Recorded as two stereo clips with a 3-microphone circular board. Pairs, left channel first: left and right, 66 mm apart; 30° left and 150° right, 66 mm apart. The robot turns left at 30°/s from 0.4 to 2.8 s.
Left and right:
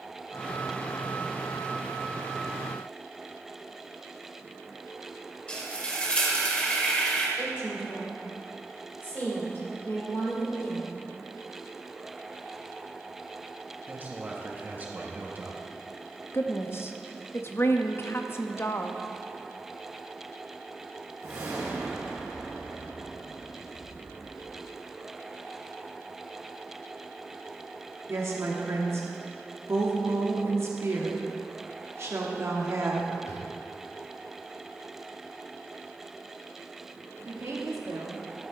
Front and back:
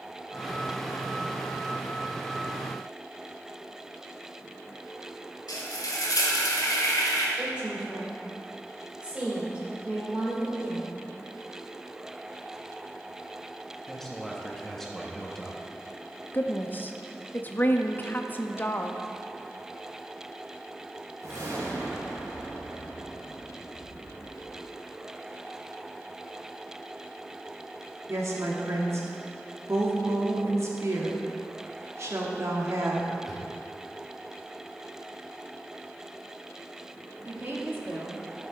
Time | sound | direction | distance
5.5 | frying | 20° left | 1.5 m
7.4 | a woman speaking | 140° left | 3 m
13.9 | a man speaking | 55° right | 1.3 m
16.3 | a woman speaking | 70° left | 0.6 m
21.2 | a whoosh | 125° right | 3 m
28.1 | a woman speaking | 120° right | 1.4 m
33.3 | a drawer | 120° left | 1.5 m
37.2 | a woman speaking | 105° right | 1.3 m